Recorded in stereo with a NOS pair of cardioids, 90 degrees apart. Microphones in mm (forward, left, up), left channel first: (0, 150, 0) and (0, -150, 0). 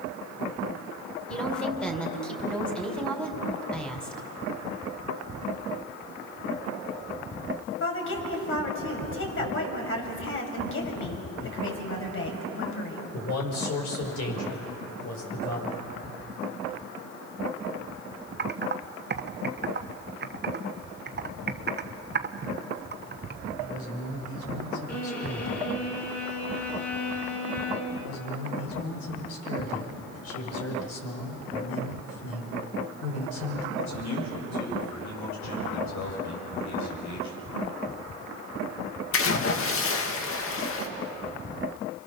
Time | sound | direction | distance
1.3 | a woman speaking | 5° left | 4.5 m
7.8 | a woman speaking | 40° left | 7 m
13.1 | a man speaking | 60° left | 6.5 m
18.4 | typing on a keyboard | 35° right | 1.1 m
23.6 | a man speaking | 50° left | 6 m
24.9 | a violin | 60° left | 5.5 m
27.9 | a man speaking | 55° left | 6 m
33.8 | a man speaking | 65° left | 8.5 m
39.1 | a splash | 45° left | 2 m